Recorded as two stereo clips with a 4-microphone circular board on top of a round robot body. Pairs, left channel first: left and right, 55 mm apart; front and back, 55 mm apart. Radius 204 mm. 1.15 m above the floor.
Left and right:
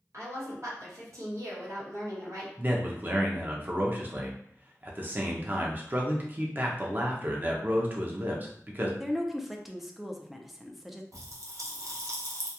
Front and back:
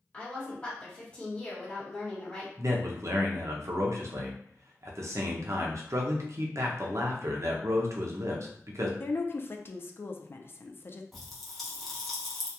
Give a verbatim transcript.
I wasn't butler fifteen year without learning the right. Ned was glaring at him ferociously, at the same time struggling to keep back the laughter that rose to his lips because There are no conflicting schools of medicine, such as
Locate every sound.
0.1 s a woman speaking: 70° right, 1.5 m
2.6 s a man speaking: 145° right, 0.5 m
9.0 s a woman speaking: 5° right, 0.6 m
11.1 s a pop: 85° right, 0.9 m